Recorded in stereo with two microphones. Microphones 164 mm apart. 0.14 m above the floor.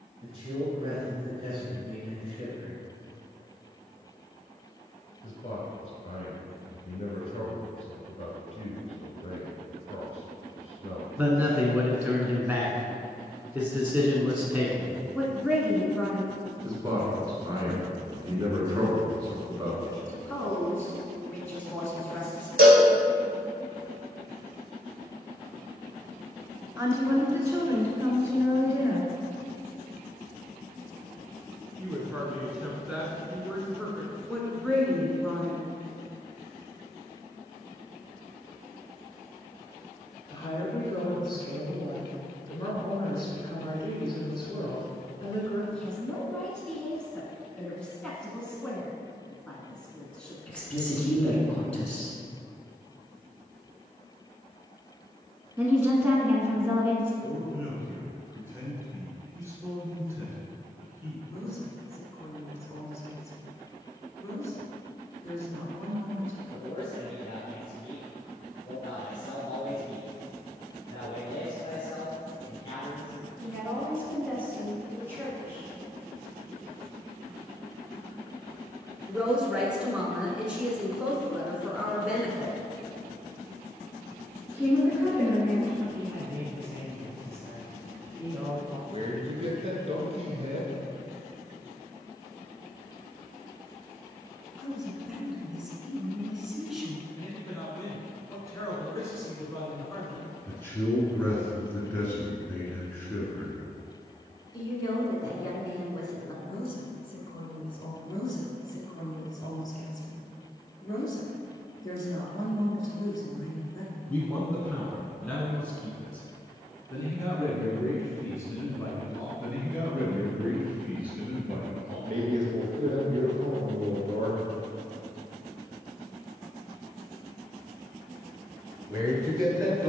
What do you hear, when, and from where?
0.2 s a man speaking: 30° right (ahead or behind), 2 m
5.2 s a man speaking: 40° left (ahead or behind), 1.4 m
11.2 s a man speaking: 10° right (ahead or behind), 1.1 m
15.2 s a woman speaking: centre (ahead or behind), 1.3 m
16.6 s a man speaking: 25° right (ahead or behind), 1.5 m
20.1 s a woman speaking: 10° left (ahead or behind), 1.4 m
22.6 s a cowbell: 75° right (ahead or behind), 1.3 m
26.8 s a woman speaking: 20° right (ahead or behind), 1.2 m
31.8 s a woman speaking: 5° right (ahead or behind), 1.3 m
34.3 s a woman speaking: 5° left (ahead or behind), 1.1 m
40.3 s a woman speaking: 30° left (ahead or behind), 1.3 m
45.7 s a woman speaking: 5° left (ahead or behind), 1.0 m
50.5 s a woman speaking: 5° left (ahead or behind), 1.7 m
55.6 s a woman speaking: 10° right (ahead or behind), 1.1 m
57.2 s a man speaking: 15° right (ahead or behind), 1.5 m
61.3 s a woman speaking: 20° left (ahead or behind), 1.4 m
66.5 s a man speaking: 30° left (ahead or behind), 2 m
73.4 s a woman speaking: 10° right (ahead or behind), 1.7 m
79.1 s a woman speaking: 5° right (ahead or behind), 1.2 m
84.5 s a woman speaking: 10° right (ahead or behind), 1.4 m
85.9 s a man speaking: 15° right (ahead or behind), 1.0 m
88.9 s a man speaking: 40° right (ahead or behind), 1.4 m
94.6 s a man speaking: 5° right (ahead or behind), 1.4 m
97.2 s a man speaking: 20° left (ahead or behind), 1.4 m
100.5 s a man speaking: 15° left (ahead or behind), 1.5 m
104.5 s a woman speaking: 25° left (ahead or behind), 1.4 m
106.4 s a woman speaking: 35° left (ahead or behind), 1.3 m
108.0 s a woman speaking: 25° left (ahead or behind), 1.7 m
114.1 s a man speaking: 10° left (ahead or behind), 1.5 m
116.9 s a man speaking: 20° left (ahead or behind), 1.1 m
119.4 s a man speaking: 10° right (ahead or behind), 1.9 m
122.1 s a man speaking: 50° right (ahead or behind), 1.6 m
128.9 s a man speaking: 20° right (ahead or behind), 1.8 m